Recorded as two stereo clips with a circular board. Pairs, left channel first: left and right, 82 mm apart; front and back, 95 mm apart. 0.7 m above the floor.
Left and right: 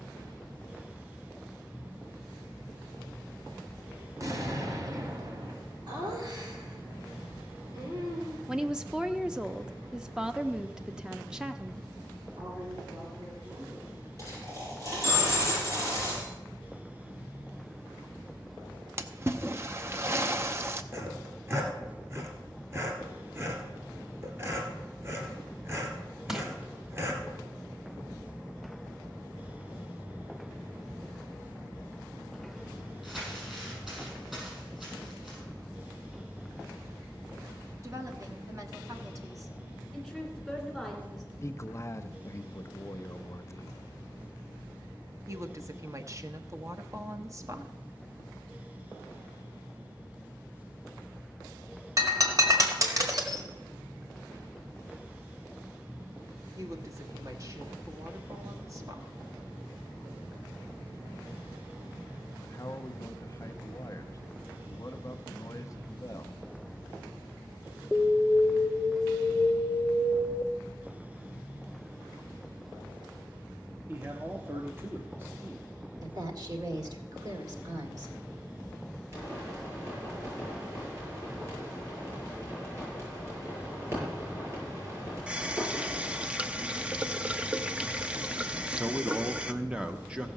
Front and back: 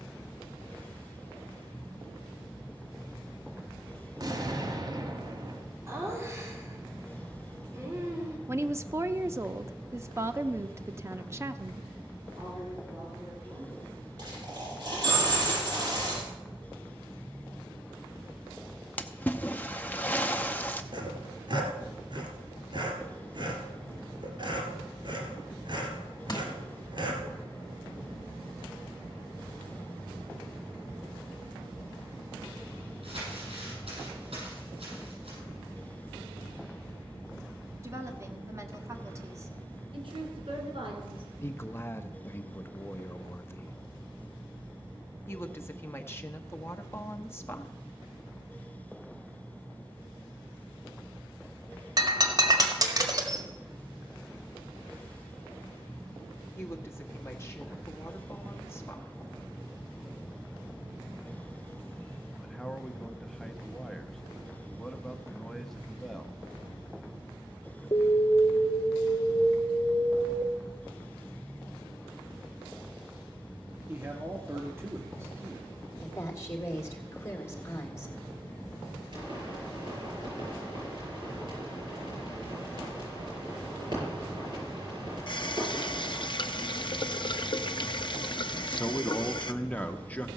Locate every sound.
4.2 s an explosion: 135° right, 1.6 m
5.9 s laughter: 120° right, 2.5 m
8.5 s a woman speaking: 160° right, 0.6 m
12.4 s a woman speaking: 130° right, 5 m
14.2 s a dropped coin: 140° right, 6.5 m
19.0 s a splash: 60° right, 0.6 m
20.9 s sawing: 150° right, 2 m
26.3 s crushing: 10° right, 1.5 m
33.0 s crumpling: 175° right, 6.5 m
37.8 s a woman speaking: 130° right, 1.5 m
39.9 s a woman speaking: straight behind, 3 m
41.4 s a man speaking: 55° left, 0.6 m
45.3 s a woman speaking: 55° right, 0.9 m
52.0 s breaking glass: 135° right, 1.6 m
56.6 s a woman speaking: 55° right, 1.4 m
62.4 s a man speaking: 80° left, 0.7 m
67.9 s an alarm: 15° right, 0.8 m
73.9 s a man speaking: 135° right, 0.9 m
76.0 s a woman speaking: 60° right, 1.9 m
79.1 s a pop: 145° right, 7 m
85.3 s a running tap: 15° right, 0.5 m
88.5 s a man speaking: 40° right, 0.8 m